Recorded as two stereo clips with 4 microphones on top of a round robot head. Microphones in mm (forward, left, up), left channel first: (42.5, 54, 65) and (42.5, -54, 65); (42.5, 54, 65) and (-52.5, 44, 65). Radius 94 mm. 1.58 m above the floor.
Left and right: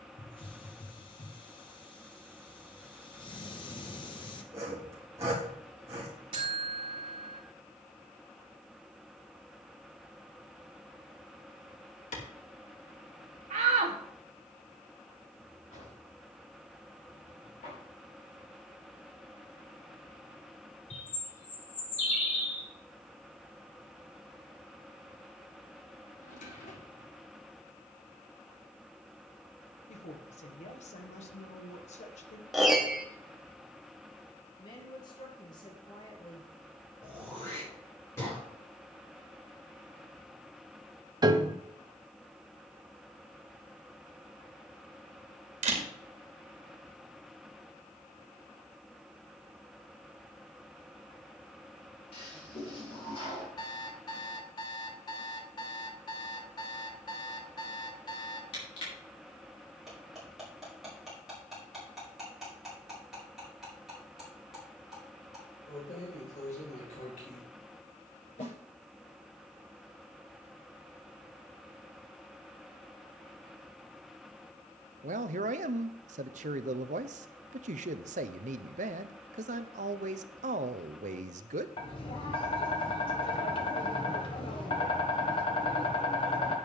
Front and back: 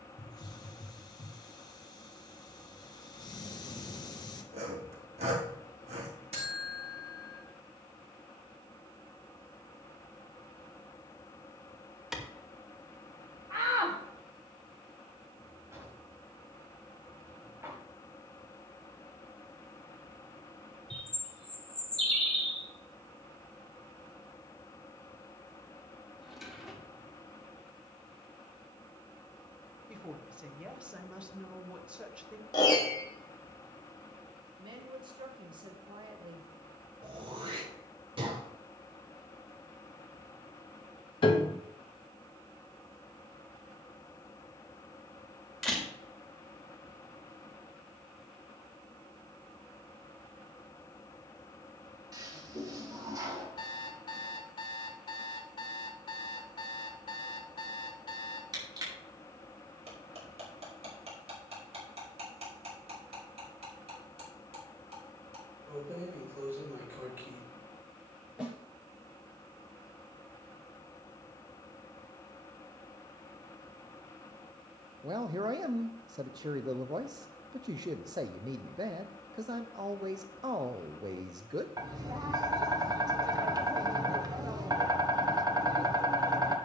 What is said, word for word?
Before they say yes, I must know what such thing is. The man who had struck him said quietly, opening and closing my code key. Well, here I am, said a cheery little voice. But you shouldn't say you need me bad, 'cause I'm always, always good.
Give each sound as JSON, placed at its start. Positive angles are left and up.
{"t": 0.2, "sound": "a hiss", "azimuth_deg": 50, "distance_m": 1.3}
{"t": 4.5, "sound": "sawing", "azimuth_deg": -160, "distance_m": 3.0}
{"t": 6.3, "sound": "a buzzer", "azimuth_deg": -145, "distance_m": 3.5}
{"t": 12.1, "sound": "a clap", "azimuth_deg": 100, "distance_m": 2.5}
{"t": 13.5, "sound": "a shout", "azimuth_deg": -110, "distance_m": 1.1}
{"t": 15.4, "sound": "a drawer", "azimuth_deg": 125, "distance_m": 5.5}
{"t": 20.9, "sound": "a bird", "azimuth_deg": 90, "distance_m": 5.5}
{"t": 26.2, "sound": "a drawer", "azimuth_deg": 100, "distance_m": 2.5}
{"t": 29.9, "sound": "a woman speaking", "azimuth_deg": 110, "distance_m": 1.6}
{"t": 32.5, "sound": "a piano", "azimuth_deg": -5, "distance_m": 1.1}
{"t": 34.6, "sound": "a woman speaking", "azimuth_deg": 150, "distance_m": 1.5}
{"t": 37.0, "sound": "throat clearing", "azimuth_deg": 160, "distance_m": 5.5}
{"t": 41.2, "sound": "a piano", "azimuth_deg": -35, "distance_m": 1.0}
{"t": 45.6, "sound": "a camera shutter", "azimuth_deg": -85, "distance_m": 1.9}
{"t": 52.1, "sound": "a toilet flushing", "azimuth_deg": 135, "distance_m": 3.0}
{"t": 53.6, "sound": "an alarm clock", "azimuth_deg": 40, "distance_m": 1.2}
{"t": 58.5, "sound": "crushing", "azimuth_deg": 140, "distance_m": 4.5}
{"t": 59.9, "sound": "cutlery clinking", "azimuth_deg": 180, "distance_m": 5.5}
{"t": 65.7, "sound": "keys jangling", "azimuth_deg": 120, "distance_m": 4.0}
{"t": 68.4, "sound": "a snare drum", "azimuth_deg": 105, "distance_m": 6.5}
{"t": 75.0, "sound": "a man speaking", "azimuth_deg": -115, "distance_m": 0.6}
{"t": 81.8, "sound": "tapping", "azimuth_deg": 135, "distance_m": 1.5}